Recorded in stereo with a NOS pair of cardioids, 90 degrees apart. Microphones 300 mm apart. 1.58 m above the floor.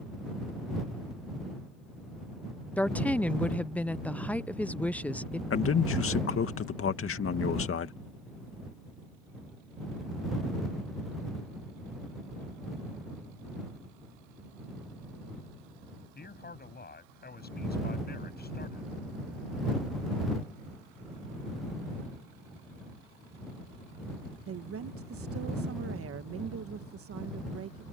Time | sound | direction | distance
2.8 | a woman speaking | 5° left | ?
5.5 | a man speaking | 45° left | ?
16.1 | a man speaking | 30° left | ?
24.5 | a woman speaking | 50° right | ?